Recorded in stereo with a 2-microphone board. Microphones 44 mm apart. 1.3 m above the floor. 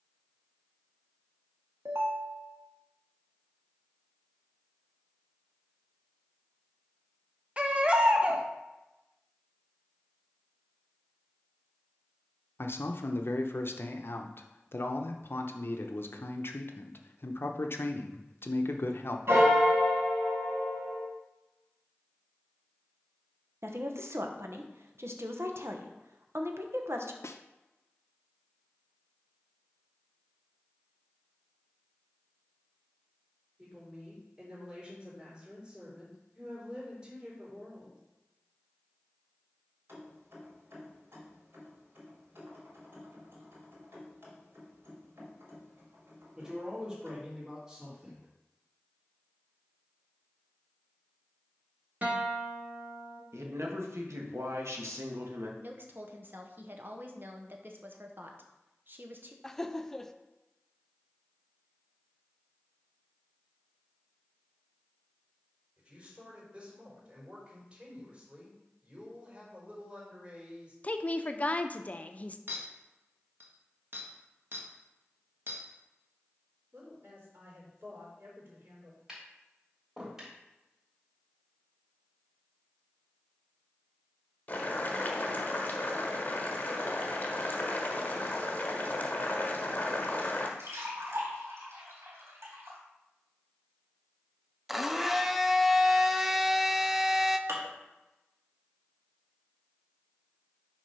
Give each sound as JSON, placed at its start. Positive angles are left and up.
{"t": 1.9, "sound": "a ringtone", "side_deg": -75, "distance_m": 1.4}
{"t": 7.6, "sound": "a baby crying", "side_deg": -25, "distance_m": 0.8}
{"t": 12.6, "sound": "a man speaking", "side_deg": 55, "distance_m": 0.8}
{"t": 19.3, "sound": "a piano", "side_deg": -70, "distance_m": 3.0}
{"t": 23.6, "sound": "a woman speaking", "side_deg": -65, "distance_m": 1.0}
{"t": 27.2, "sound": "a snare drum", "side_deg": 75, "distance_m": 0.5}
{"t": 33.6, "sound": "a woman speaking", "side_deg": -25, "distance_m": 4.0}
{"t": 39.9, "sound": "keys jangling", "side_deg": -60, "distance_m": 3.5}
{"t": 46.4, "sound": "a man speaking", "side_deg": -15, "distance_m": 1.7}
{"t": 52.0, "sound": "a guitar", "side_deg": -35, "distance_m": 1.6}
{"t": 53.3, "sound": "a man speaking", "side_deg": -85, "distance_m": 1.5}
{"t": 55.6, "sound": "a woman speaking", "side_deg": -45, "distance_m": 0.9}
{"t": 59.4, "sound": "laughter", "side_deg": 10, "distance_m": 0.5}
{"t": 65.8, "sound": "a man speaking", "side_deg": -30, "distance_m": 4.0}
{"t": 70.8, "sound": "a woman speaking", "side_deg": 35, "distance_m": 0.6}
{"t": 72.5, "sound": "a clink", "side_deg": -50, "distance_m": 1.3}
{"t": 76.7, "sound": "a woman speaking", "side_deg": -65, "distance_m": 3.5}
{"t": 79.1, "sound": "tapping", "side_deg": -15, "distance_m": 3.5}
{"t": 84.5, "sound": "boiling", "side_deg": 35, "distance_m": 1.2}
{"t": 90.6, "sound": "a splash", "side_deg": -75, "distance_m": 3.0}
{"t": 94.7, "sound": "a blender", "side_deg": -5, "distance_m": 0.5}
{"t": 97.5, "sound": "dishes clattering", "side_deg": -70, "distance_m": 1.6}